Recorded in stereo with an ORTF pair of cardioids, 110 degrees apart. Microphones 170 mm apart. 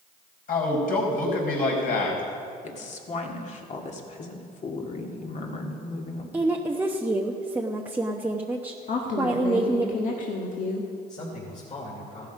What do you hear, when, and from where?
0.5 s a man speaking: 55° left, 5 m
2.6 s a woman speaking: 40° left, 2 m
6.3 s a woman speaking: 10° right, 0.9 m
8.9 s a woman speaking: 50° left, 1.8 m
11.1 s a man speaking: 40° left, 3.5 m